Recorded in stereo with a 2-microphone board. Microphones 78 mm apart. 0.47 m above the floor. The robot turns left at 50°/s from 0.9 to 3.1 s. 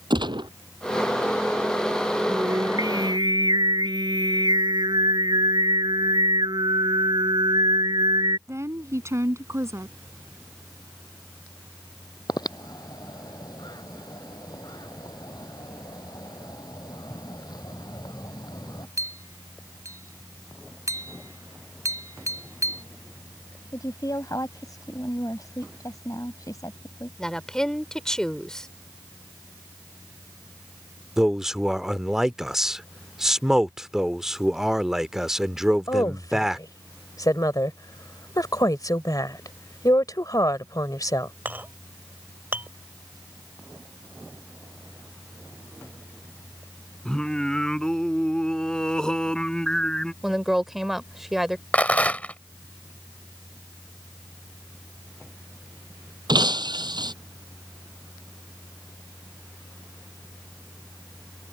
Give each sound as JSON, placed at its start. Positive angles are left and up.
{"t": 0.1, "sound": "a gunshot", "side_deg": -85}
{"t": 2.3, "sound": "singing", "azimuth_deg": -30}
{"t": 8.5, "sound": "a woman speaking", "side_deg": -40}
{"t": 12.3, "sound": "breathing", "side_deg": 60}
{"t": 19.0, "sound": "a clink", "side_deg": -40}
{"t": 23.7, "sound": "a woman speaking", "side_deg": 50}
{"t": 27.2, "sound": "a woman speaking", "side_deg": 5}
{"t": 31.2, "sound": "a man speaking", "side_deg": -5}
{"t": 35.9, "sound": "a woman speaking", "side_deg": 55}
{"t": 41.5, "sound": "a clink", "side_deg": -25}
{"t": 47.0, "sound": "singing", "side_deg": 10}
{"t": 50.2, "sound": "a woman speaking", "side_deg": -5}
{"t": 51.7, "sound": "a rattle", "side_deg": 20}
{"t": 56.3, "sound": "breaking glass", "side_deg": -70}